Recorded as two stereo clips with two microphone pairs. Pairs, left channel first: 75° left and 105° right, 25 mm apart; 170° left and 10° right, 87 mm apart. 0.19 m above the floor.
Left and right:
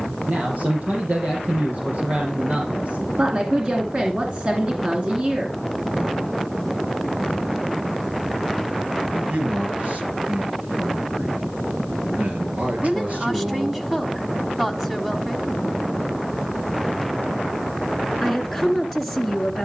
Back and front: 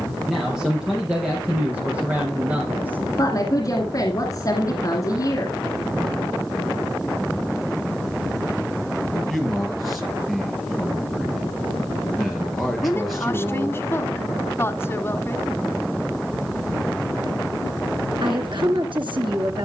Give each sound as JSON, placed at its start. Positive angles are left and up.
{"t": 0.3, "sound": "a man speaking", "azimuth_deg": -95, "distance_m": 5.0}
{"t": 3.2, "sound": "a woman speaking", "azimuth_deg": -145, "distance_m": 2.5}
{"t": 9.1, "sound": "a man speaking", "azimuth_deg": -95, "distance_m": 4.0}
{"t": 12.8, "sound": "a woman speaking", "azimuth_deg": -175, "distance_m": 1.2}
{"t": 18.2, "sound": "a woman speaking", "azimuth_deg": -20, "distance_m": 3.0}